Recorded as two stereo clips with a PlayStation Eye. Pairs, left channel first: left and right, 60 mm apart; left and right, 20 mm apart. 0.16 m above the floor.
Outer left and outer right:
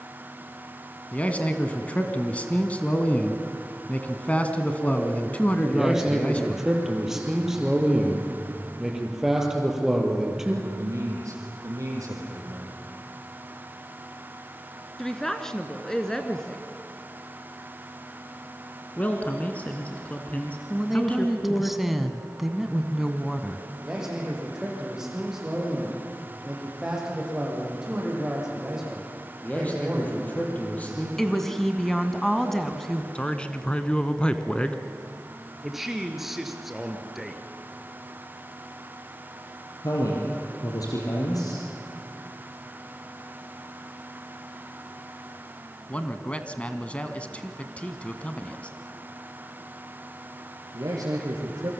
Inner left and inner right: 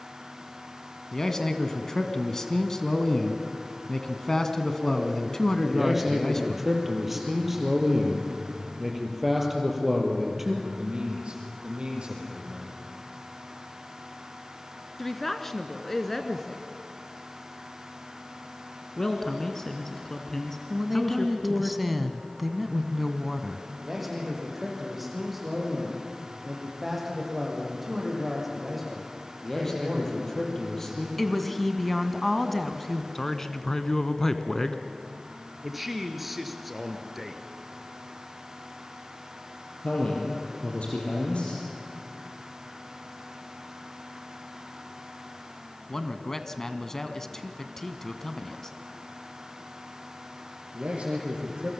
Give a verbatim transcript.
The ice anchors were tripped and we steamed slowly in, making fast to the floe. Within two hundred yards of the ice were tripped and we steamed slowly in, making fast to the floe. Within two the means, the means of the To be fashionable is everything. Well, Tommy, said Missus Clubpins, and when they dug into the sand, they met with no water. The ice anchors were tripped and we steamed slowly in, making fast to the floe. Within two hundred yards of the ice were The ice anchors were tripped and we steamed. It was he beyond all doubt who... Sorry to deprive you of a pipe, Wag. But she insists on date. Tell me, Uncle Stevens. One regrets Mademoiselle is too fatigued to accompany us. The ice anchors were tripped.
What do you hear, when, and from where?
1.1 s a man speaking: 20° left (ahead or behind), 1.7 m
5.7 s a man speaking: 5° right (ahead or behind), 4 m
10.6 s a man speaking: 60° right (ahead or behind), 5.5 m
15.0 s a woman speaking: 10° left (ahead or behind), 1.6 m
19.0 s a man speaking: 25° left (ahead or behind), 1.7 m
20.7 s a woman speaking: 5° right (ahead or behind), 1.4 m
23.8 s a man speaking: 10° right (ahead or behind), 6.5 m
29.4 s a man speaking: 25° left (ahead or behind), 5 m
31.2 s a woman speaking: 5° left (ahead or behind), 1.5 m
33.1 s a man speaking: 15° left (ahead or behind), 1.3 m
35.6 s a man speaking: 5° right (ahead or behind), 2.5 m
39.8 s a man speaking: 75° left (ahead or behind), 4.5 m
45.9 s a man speaking: 20° left (ahead or behind), 1.3 m
50.7 s a man speaking: 65° right (ahead or behind), 4 m